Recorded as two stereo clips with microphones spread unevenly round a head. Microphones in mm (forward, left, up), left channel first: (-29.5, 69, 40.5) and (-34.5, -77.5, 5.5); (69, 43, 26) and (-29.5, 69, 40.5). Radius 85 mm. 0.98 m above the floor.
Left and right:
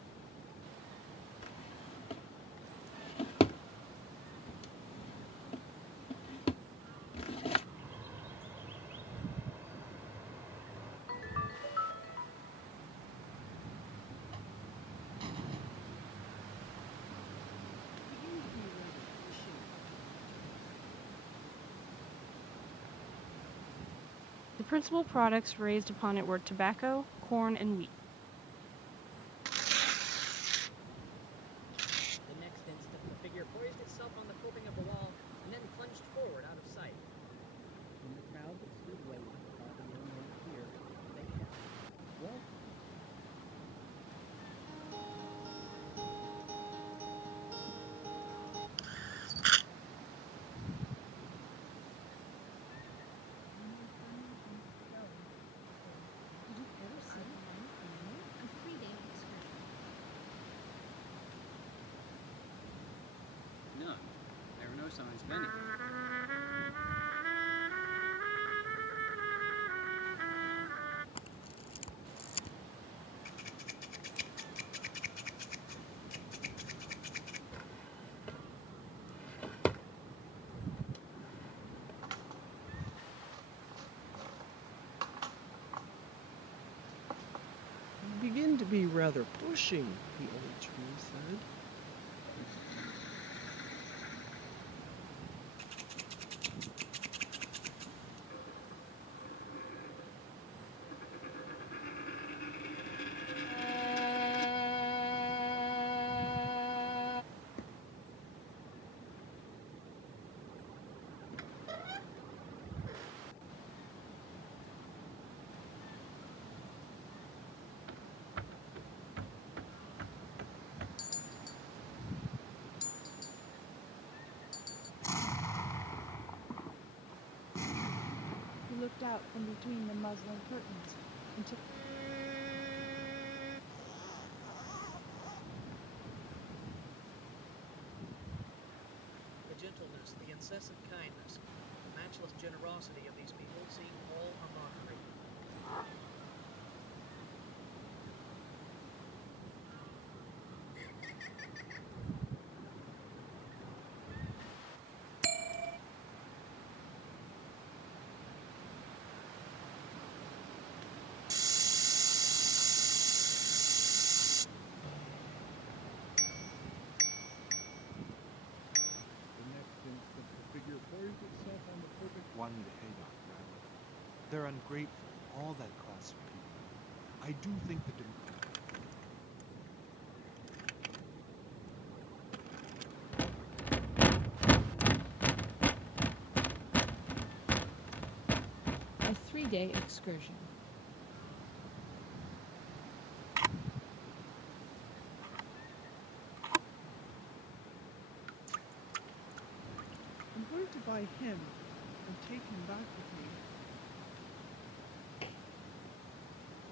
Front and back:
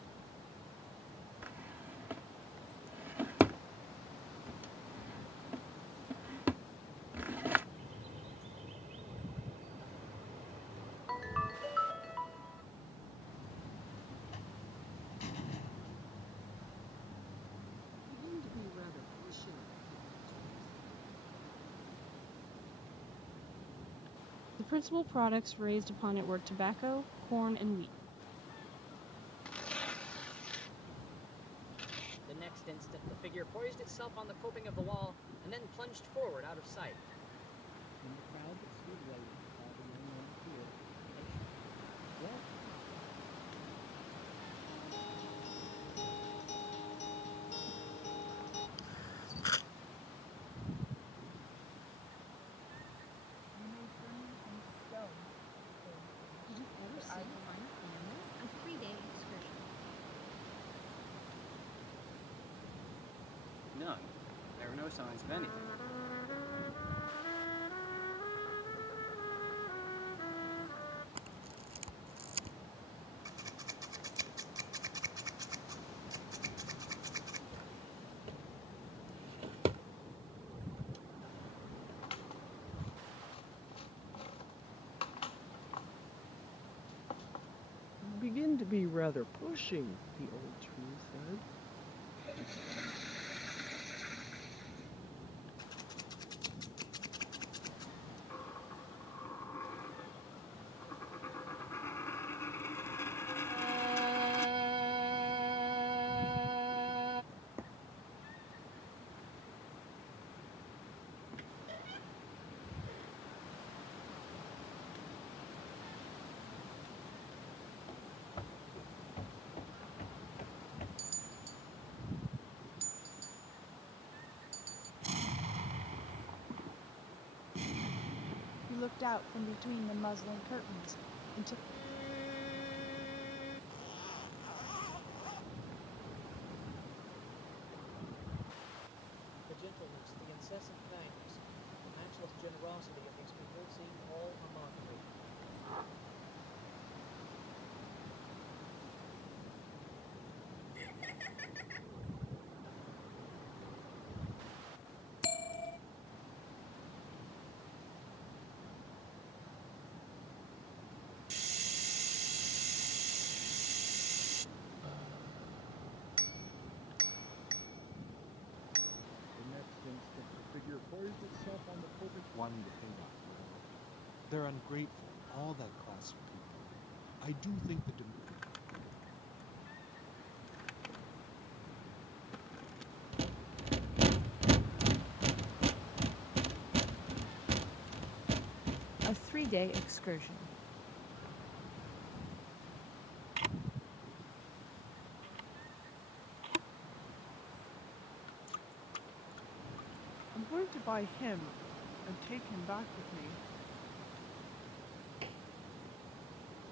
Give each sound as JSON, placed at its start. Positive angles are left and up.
{"t": 1.4, "sound": "a drawer", "azimuth_deg": 105}
{"t": 7.7, "sound": "a bird", "azimuth_deg": -170}
{"t": 11.1, "sound": "a ringtone", "azimuth_deg": 80}
{"t": 13.4, "sound": "a buzzer", "azimuth_deg": -25}
{"t": 17.9, "sound": "a woman speaking", "azimuth_deg": 115}
{"t": 24.6, "sound": "a woman speaking", "azimuth_deg": -155}
{"t": 29.4, "sound": "tearing paper", "azimuth_deg": -100}
{"t": 32.3, "sound": "a man speaking", "azimuth_deg": 70}
{"t": 38.0, "sound": "a man speaking", "azimuth_deg": 5}
{"t": 44.7, "sound": "a guitar", "azimuth_deg": -10}
{"t": 48.8, "sound": "a camera shutter", "azimuth_deg": -90}
{"t": 53.5, "sound": "a woman speaking", "azimuth_deg": 75}
{"t": 56.5, "sound": "a woman speaking", "azimuth_deg": 30}
{"t": 58.4, "sound": "a woman speaking", "azimuth_deg": 90}
{"t": 63.7, "sound": "a man speaking", "azimuth_deg": 95}
{"t": 65.3, "sound": "a trumpet", "azimuth_deg": -85}
{"t": 71.2, "sound": "a camera shutter", "azimuth_deg": 140}
{"t": 73.2, "sound": "scissors", "azimuth_deg": 115}
{"t": 77.5, "sound": "a drawer", "azimuth_deg": 160}
{"t": 82.0, "sound": "scissors", "azimuth_deg": -35}
{"t": 88.0, "sound": "a woman speaking", "azimuth_deg": -95}
{"t": 92.2, "sound": "a toilet flushing", "azimuth_deg": 75}
{"t": 95.6, "sound": "scissors", "azimuth_deg": -55}
{"t": 98.3, "sound": "a dropped coin", "azimuth_deg": 50}
{"t": 103.5, "sound": "a violin", "azimuth_deg": 135}
{"t": 107.3, "sound": "a drawer", "azimuth_deg": 95}
{"t": 111.4, "sound": "a squeak", "azimuth_deg": -160}
{"t": 117.9, "sound": "running footsteps", "azimuth_deg": -90}
{"t": 121.0, "sound": "a bell", "azimuth_deg": 150}
{"t": 125.0, "sound": "an explosion", "azimuth_deg": 155}
{"t": 128.7, "sound": "a woman speaking", "azimuth_deg": 25}
{"t": 131.7, "sound": "a violin", "azimuth_deg": -45}
{"t": 133.7, "sound": "a zipper", "azimuth_deg": 20}
{"t": 139.5, "sound": "a man speaking", "azimuth_deg": -80}
{"t": 145.6, "sound": "a whoosh", "azimuth_deg": 140}
{"t": 150.8, "sound": "laughter", "azimuth_deg": 55}
{"t": 155.2, "sound": "a bell", "azimuth_deg": -65}
{"t": 161.3, "sound": "a hiss", "azimuth_deg": -160}
{"t": 164.8, "sound": "a bicycle bell", "azimuth_deg": 130}
{"t": 169.4, "sound": "a man speaking", "azimuth_deg": 115}
{"t": 172.3, "sound": "a man speaking", "azimuth_deg": -15}
{"t": 178.2, "sound": "crumpling", "azimuth_deg": -100}
{"t": 183.1, "sound": "a rattle", "azimuth_deg": 160}
{"t": 189.1, "sound": "a woman speaking", "azimuth_deg": 35}
{"t": 193.4, "sound": "a camera shutter", "azimuth_deg": -160}
{"t": 198.3, "sound": "a running tap", "azimuth_deg": -60}
{"t": 200.3, "sound": "a woman speaking", "azimuth_deg": 50}
{"t": 205.2, "sound": "a door slam", "azimuth_deg": 140}